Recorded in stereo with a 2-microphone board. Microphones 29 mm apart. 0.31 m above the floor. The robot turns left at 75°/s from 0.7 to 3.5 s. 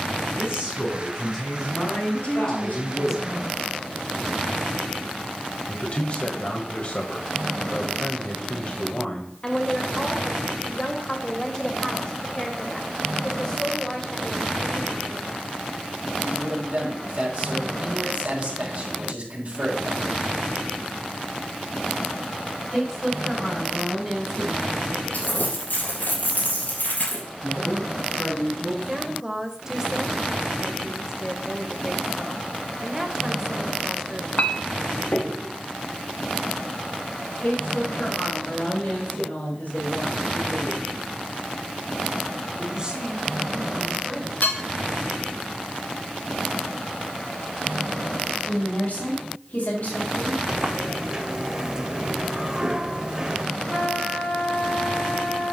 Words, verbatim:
This story contains nine thousand words. The two sat down for their supper. By the time they had finished the wine, and when they were all done, the young couple went to the palace prepared for that. It was so large that they were of them that sort of inward satisfaction which is conferred by them. They slipped her arm around Nancy's. Santa Claus, two cents, did only the great song, and that's when Santa Claus heard it. Kate slipped her arm around Nancy Ellen as they walked to the gate. You see, in the nursing, he said he started doing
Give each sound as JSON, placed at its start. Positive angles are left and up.
{"t": 0.4, "sound": "a man speaking", "azimuth_deg": -145, "distance_m": 4.0}
{"t": 2.1, "sound": "a woman speaking", "azimuth_deg": 55, "distance_m": 3.5}
{"t": 5.7, "sound": "a man speaking", "side_deg": 35, "distance_m": 1.2}
{"t": 9.4, "sound": "a woman speaking", "side_deg": 20, "distance_m": 1.4}
{"t": 16.2, "sound": "a man speaking", "side_deg": -55, "distance_m": 2.5}
{"t": 22.7, "sound": "a woman speaking", "side_deg": -5, "distance_m": 3.5}
{"t": 25.1, "sound": "crumpling", "side_deg": 70, "distance_m": 3.5}
{"t": 27.4, "sound": "a man speaking", "side_deg": 60, "distance_m": 4.5}
{"t": 28.8, "sound": "a woman speaking", "side_deg": -20, "distance_m": 1.0}
{"t": 34.4, "sound": "a clink", "side_deg": 50, "distance_m": 1.0}
{"t": 37.4, "sound": "a woman speaking", "side_deg": 70, "distance_m": 4.0}
{"t": 42.6, "sound": "a man speaking", "side_deg": -25, "distance_m": 2.5}
{"t": 44.4, "sound": "dishes clattering", "side_deg": 80, "distance_m": 3.0}
{"t": 48.5, "sound": "a woman speaking", "side_deg": 55, "distance_m": 2.0}
{"t": 50.5, "sound": "a sliding door", "side_deg": -25, "distance_m": 0.7}
{"t": 53.7, "sound": "a trumpet", "side_deg": 65, "distance_m": 4.5}